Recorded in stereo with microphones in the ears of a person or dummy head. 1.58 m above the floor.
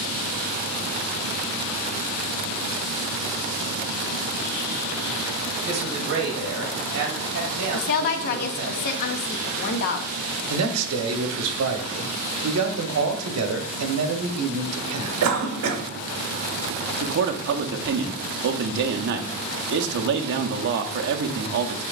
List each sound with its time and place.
5.6 s a man speaking: 60° right (ahead or behind), 1.3 m
7.7 s a woman speaking: 50° left (ahead or behind), 0.6 m
10.5 s a man speaking: 85° right, 0.9 m
15.2 s a cough: 90° right, 0.9 m
17.0 s a man speaking: 65° right (ahead or behind), 0.6 m